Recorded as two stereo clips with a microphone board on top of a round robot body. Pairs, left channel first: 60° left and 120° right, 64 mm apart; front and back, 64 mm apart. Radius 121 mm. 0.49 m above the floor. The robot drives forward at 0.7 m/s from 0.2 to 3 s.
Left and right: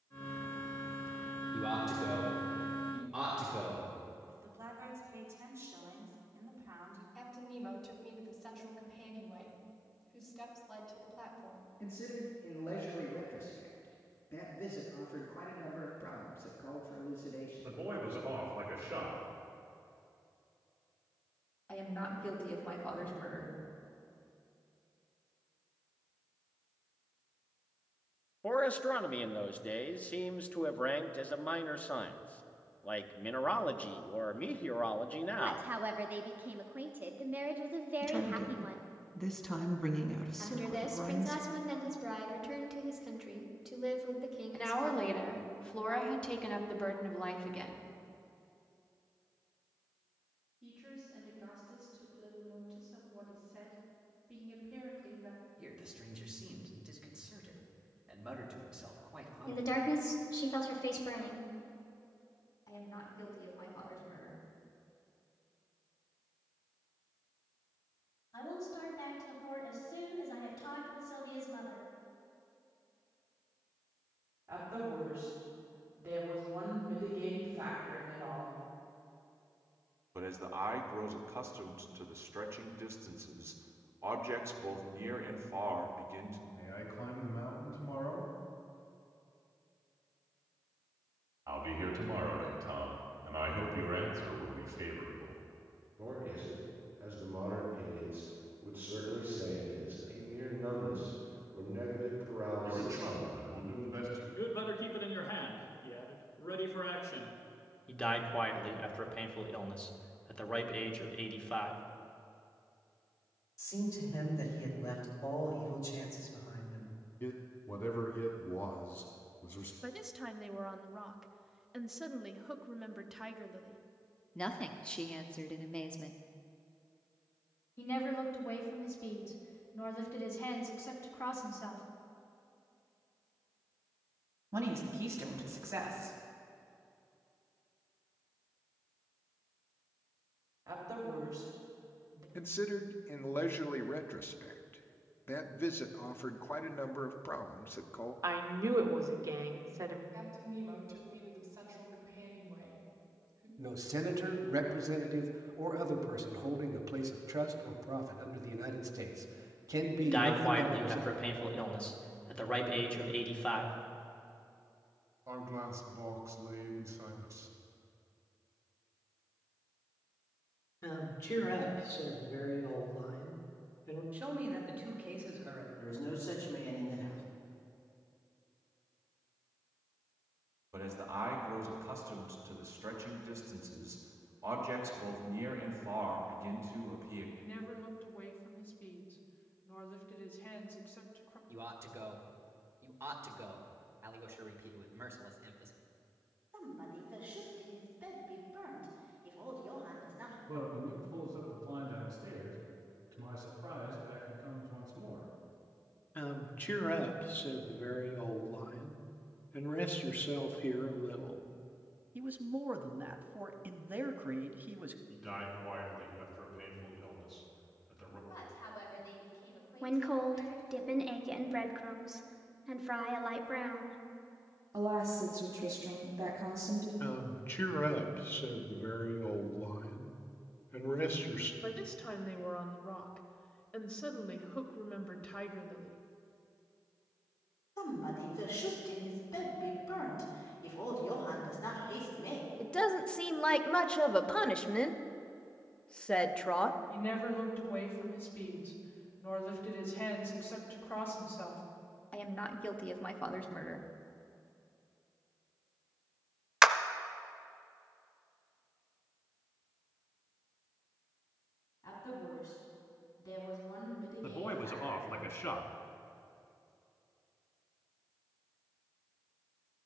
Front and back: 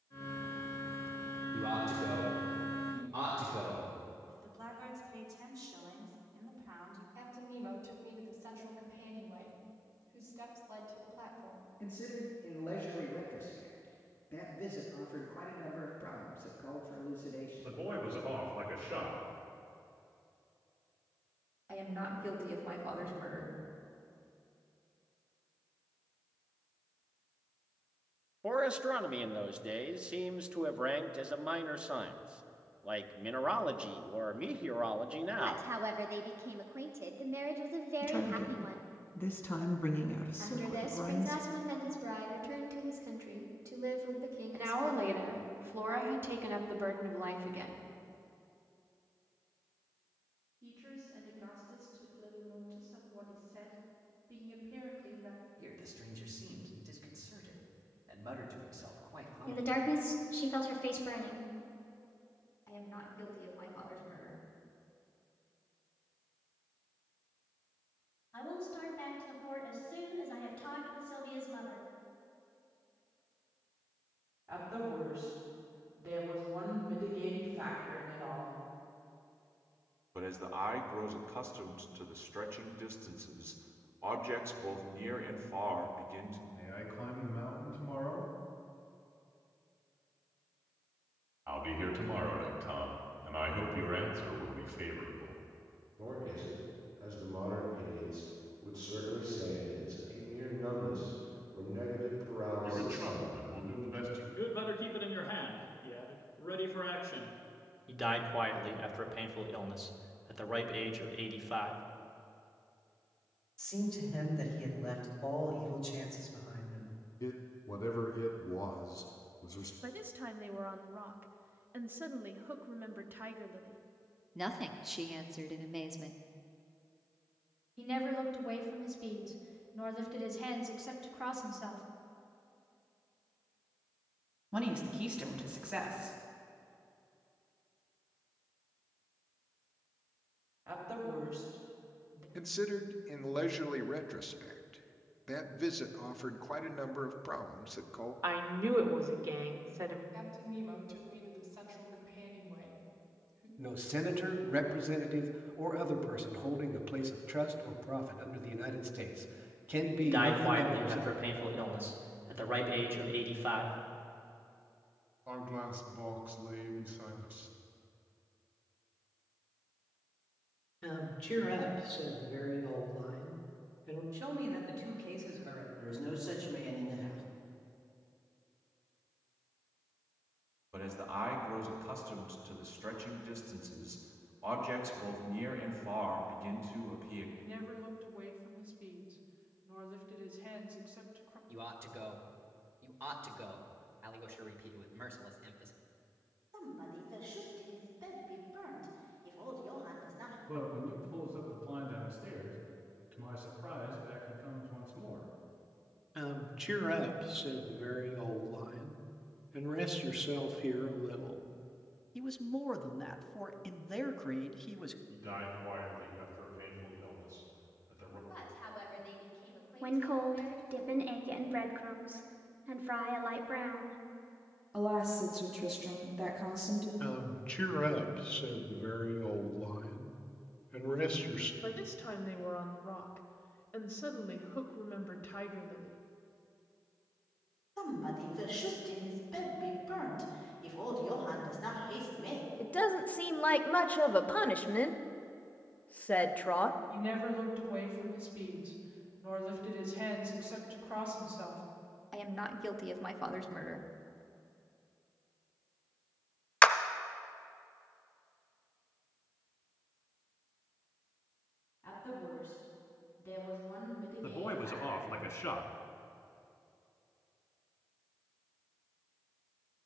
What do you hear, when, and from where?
1.5 s a man speaking: 155° left, 1.8 m; by 3.8 s 165° left, 2.5 m
4.3 s a woman speaking: 165° right, 3.5 m
7.2 s a woman speaking: 145° left, 3.5 m
11.8 s a man speaking: 35° left, 2 m
17.6 s a man speaking: 165° right, 2.5 m
21.7 s a woman speaking: 120° left, 3.5 m
28.4 s a man speaking: 115° left, 0.8 m
35.4 s a woman speaking: 170° right, 0.9 m
38.0 s a woman speaking: 5° right, 1.2 m
40.4 s a woman speaking: 155° left, 2.5 m
44.5 s a woman speaking: 130° left, 1.4 m
50.6 s a woman speaking: 155° left, 3.5 m
55.6 s a man speaking: 160° left, 2.5 m
59.5 s a woman speaking: 60° left, 2 m
62.7 s a woman speaking: 55° left, 4.5 m
68.3 s a woman speaking: 60° left, 4.5 m
74.5 s a woman speaking: 175° right, 3.5 m
80.2 s a man speaking: 150° right, 1.2 m
86.5 s a man speaking: 60° left, 3 m
91.5 s a man speaking: 140° right, 3 m
96.0 s a man speaking: 175° right, 4 m
102.6 s a man speaking: 145° right, 4.5 m
104.3 s a man speaking: 40° left, 2 m
107.9 s a man speaking: 100° left, 1.3 m
113.6 s a man speaking: 80° left, 3 m
117.2 s a man speaking: 25° left, 1.1 m
119.8 s a woman speaking: 155° left, 0.9 m
124.3 s a woman speaking: 100° left, 0.7 m
127.8 s a woman speaking: 95° left, 2 m
134.5 s a woman speaking: 115° right, 1.4 m
140.7 s a woman speaking: 140° right, 2.5 m
142.3 s a man speaking: 85° left, 0.8 m
148.2 s a woman speaking: 145° right, 1.2 m
150.1 s a woman speaking: 155° right, 4.5 m
153.6 s a man speaking: 125° right, 1.5 m
160.0 s a man speaking: 130° left, 1.6 m
165.3 s a man speaking: 130° right, 1.6 m
170.8 s a man speaking: 75° left, 1.8 m
174.1 s a man speaking: 175° left, 2.5 m
175.8 s a man speaking: 100° left, 3.5 m
180.7 s a man speaking: 145° right, 2.5 m
187.3 s a woman speaking: 115° left, 1.6 m
191.5 s a man speaking: 145° right, 1.7 m
196.5 s a woman speaking: 175° left, 4 m
200.5 s a man speaking: 135° right, 3.5 m
206.2 s a man speaking: 100° left, 1.2 m
212.2 s a man speaking: 80° right, 0.9 m
215.1 s a man speaking: 150° left, 3.5 m
218.3 s a woman speaking: 70° left, 3.5 m
219.8 s a woman speaking: 160° left, 1.3 m
224.7 s a woman speaking: 120° right, 1.7 m
227.0 s a man speaking: 60° left, 1.3 m
231.6 s a woman speaking: 30° left, 1.0 m
237.8 s a woman speaking: 85° left, 4.5 m
242.6 s a woman speaking: 10° left, 0.7 m
246.9 s a woman speaking: 115° left, 2.5 m
252.1 s a woman speaking: 90° left, 1.0 m
256.6 s a clap: 45° right, 0.6 m
261.8 s a woman speaking: 55° left, 4 m
264.2 s a man speaking: 30° left, 1.4 m